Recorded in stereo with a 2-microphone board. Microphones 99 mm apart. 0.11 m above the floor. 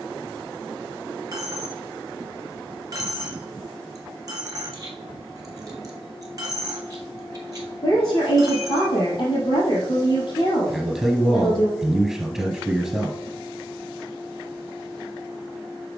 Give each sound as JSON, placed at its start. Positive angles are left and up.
{"t": 1.3, "sound": "a dropped coin", "side_deg": -40, "distance_m": 1.3}
{"t": 7.8, "sound": "a woman speaking", "side_deg": 60, "distance_m": 4.5}
{"t": 10.7, "sound": "a man speaking", "side_deg": -5, "distance_m": 1.3}